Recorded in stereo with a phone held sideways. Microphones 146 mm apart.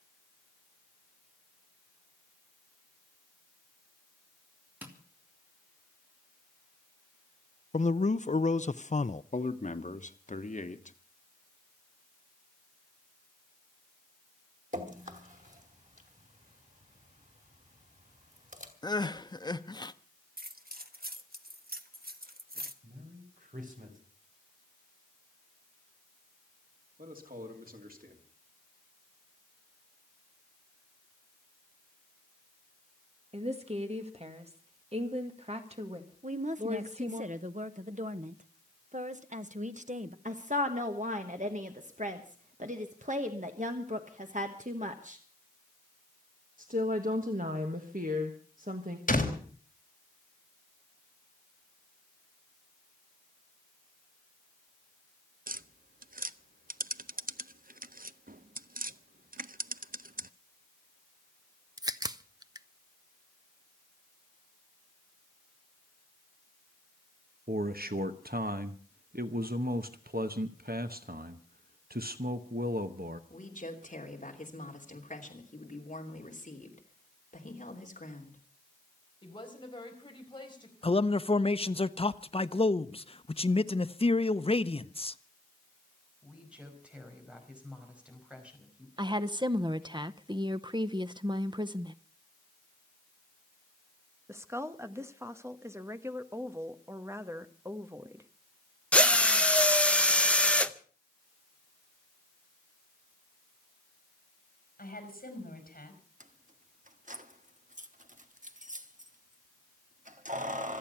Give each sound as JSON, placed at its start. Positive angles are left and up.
{"t": 4.8, "sound": "tapping", "side_deg": -15, "distance_m": 2.5}
{"t": 7.7, "sound": "a man speaking", "side_deg": 50, "distance_m": 0.5}
{"t": 9.3, "sound": "a man speaking", "side_deg": 55, "distance_m": 1.2}
{"t": 14.7, "sound": "dripping", "side_deg": -55, "distance_m": 2.5}
{"t": 18.8, "sound": "crying", "side_deg": 25, "distance_m": 0.6}
{"t": 20.4, "sound": "keys jangling", "side_deg": -80, "distance_m": 1.2}
{"t": 22.8, "sound": "a man speaking", "side_deg": -60, "distance_m": 4.5}
{"t": 27.0, "sound": "a man speaking", "side_deg": -70, "distance_m": 3.0}
{"t": 33.3, "sound": "a woman speaking", "side_deg": -45, "distance_m": 1.9}
{"t": 36.2, "sound": "a woman speaking", "side_deg": -55, "distance_m": 1.0}
{"t": 40.2, "sound": "a woman speaking", "side_deg": -55, "distance_m": 1.2}
{"t": 46.6, "sound": "a woman speaking", "side_deg": -65, "distance_m": 1.3}
{"t": 49.1, "sound": "a door slam", "side_deg": 60, "distance_m": 3.5}
{"t": 55.5, "sound": "tapping", "side_deg": -70, "distance_m": 0.5}
{"t": 61.8, "sound": "a crack", "side_deg": -25, "distance_m": 0.5}
{"t": 67.5, "sound": "a man speaking", "side_deg": -85, "distance_m": 0.9}
{"t": 73.3, "sound": "a woman speaking", "side_deg": 55, "distance_m": 3.0}
{"t": 79.2, "sound": "a woman speaking", "side_deg": 30, "distance_m": 4.5}
{"t": 80.8, "sound": "a man speaking", "side_deg": 40, "distance_m": 0.7}
{"t": 86.2, "sound": "a woman speaking", "side_deg": -10, "distance_m": 5.0}
{"t": 89.0, "sound": "a woman speaking", "side_deg": -30, "distance_m": 0.7}
{"t": 94.3, "sound": "a woman speaking", "side_deg": -20, "distance_m": 1.1}
{"t": 98.9, "sound": "a drill", "side_deg": 5, "distance_m": 0.6}
{"t": 104.8, "sound": "a woman speaking", "side_deg": 70, "distance_m": 5.5}
{"t": 106.2, "sound": "keys jangling", "side_deg": -60, "distance_m": 1.1}